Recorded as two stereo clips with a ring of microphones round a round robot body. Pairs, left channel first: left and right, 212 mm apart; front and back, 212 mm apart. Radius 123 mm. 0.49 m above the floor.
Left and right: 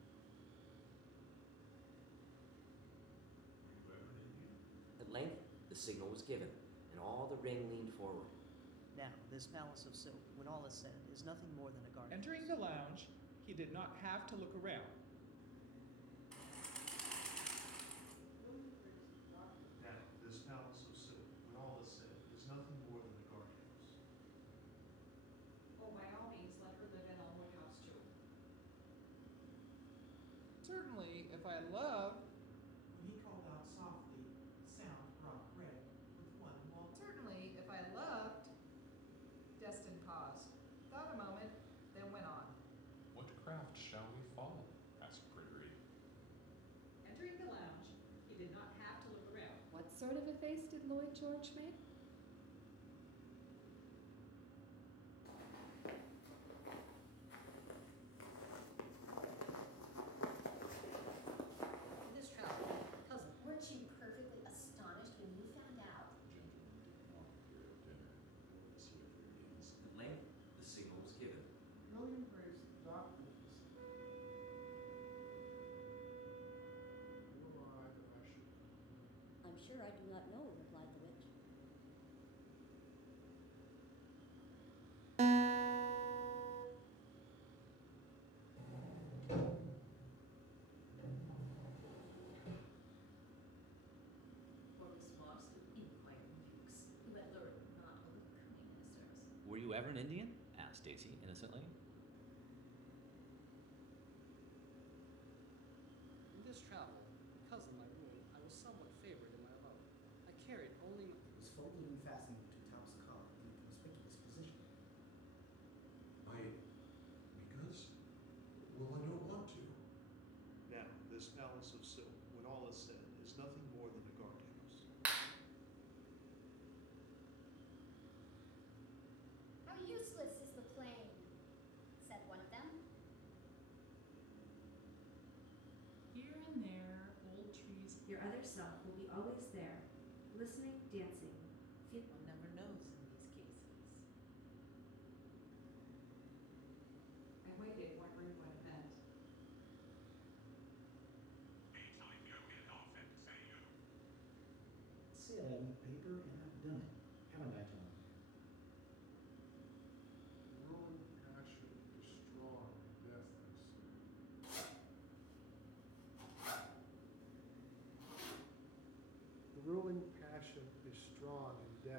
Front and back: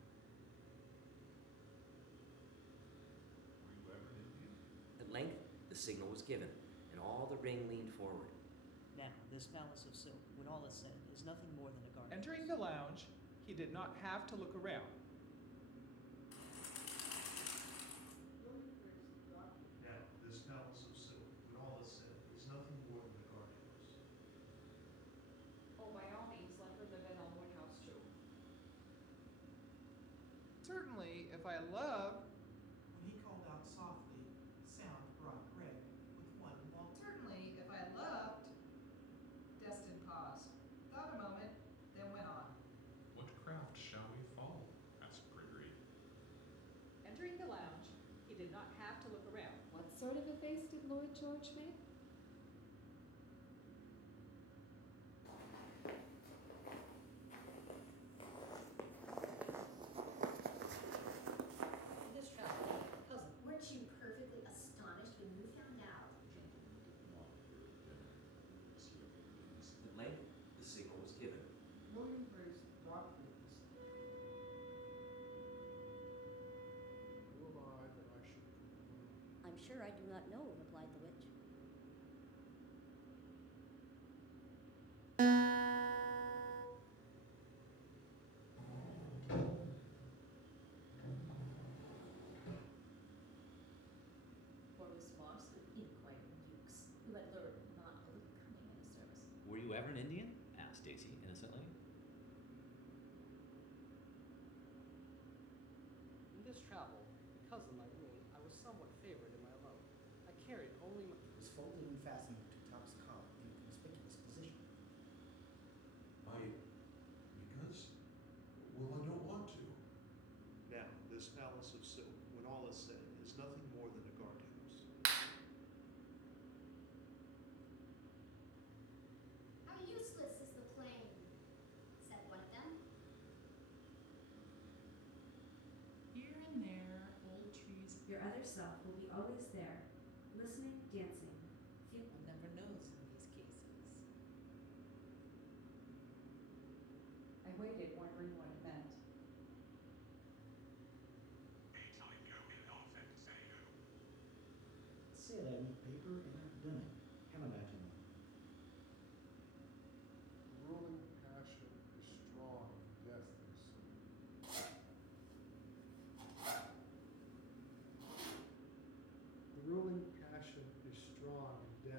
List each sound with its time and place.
3.5 s a man speaking: 100° left, 3 m
5.0 s a man speaking: 155° right, 1.2 m
8.9 s a man speaking: 35° right, 0.7 m
12.1 s a woman speaking: 90° right, 1.1 m
16.3 s a bird: 5° left, 2 m
18.2 s a man speaking: 30° left, 5.5 m
19.8 s a man speaking: 10° left, 4 m
25.8 s a woman speaking: 85° left, 2.5 m
30.6 s a woman speaking: 90° right, 1.0 m
32.9 s a man speaking: 160° right, 3 m
37.0 s a woman speaking: 10° right, 3 m
43.1 s a man speaking: 20° left, 2.5 m
47.0 s a woman speaking: 95° left, 1.7 m
49.7 s a woman speaking: 45° right, 1.3 m
55.2 s footsteps: 45° left, 3 m; by 63.0 s 175° right, 2 m
62.0 s a man speaking: 125° right, 1.9 m
63.4 s a woman speaking: 15° left, 4 m
66.2 s a man speaking: 115° right, 1.6 m
69.8 s a man speaking: 75° left, 4 m
71.8 s a man speaking: straight behind, 3.5 m
73.7 s a flute: 135° right, 2 m
77.3 s a man speaking: 90° left, 1.9 m
79.4 s a woman speaking: 90° left, 0.8 m
85.2 s a guitar: 140° right, 0.7 m
88.6 s a sliding door: 30° left, 5.5 m
94.8 s a woman speaking: 110° left, 3.5 m
99.5 s a man speaking: 40° right, 0.9 m
106.3 s a man speaking: 95° right, 1.0 m
111.2 s a man speaking: 135° left, 2.5 m
116.2 s a man speaking: 60° left, 3 m
120.7 s a man speaking: 140° right, 1.2 m
125.0 s a clap: 175° right, 1.6 m
129.7 s a woman speaking: 10° left, 2.5 m
136.1 s a woman speaking: 135° right, 2.5 m
138.1 s a woman speaking: 40° left, 5.5 m
142.1 s a woman speaking: 170° right, 1.6 m
147.4 s a woman speaking: 110° left, 2.5 m
151.7 s whispering: 145° left, 1.1 m
155.1 s a man speaking: 125° right, 1.6 m
160.5 s a man speaking: 110° left, 2.5 m
164.4 s a zipper: 115° left, 3 m
169.6 s a man speaking: 10° right, 1.1 m